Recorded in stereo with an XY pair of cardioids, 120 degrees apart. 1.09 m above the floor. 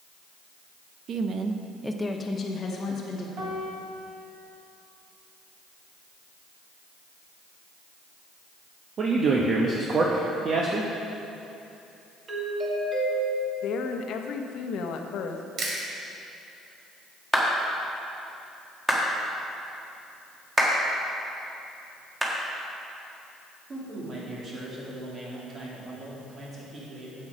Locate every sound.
1.1 s a woman speaking: 55° right, 0.7 m; by 3.3 s 50° left, 1.3 m
3.4 s a piano: 60° right, 2.0 m
9.0 s a man speaking: 45° right, 0.9 m
12.3 s a doorbell: 30° right, 2.0 m
13.6 s a woman speaking: 65° left, 0.9 m
15.6 s chewing: 50° right, 2 m
17.3 s a clap: 15° right, 1.6 m
23.7 s a man speaking: 40° right, 3 m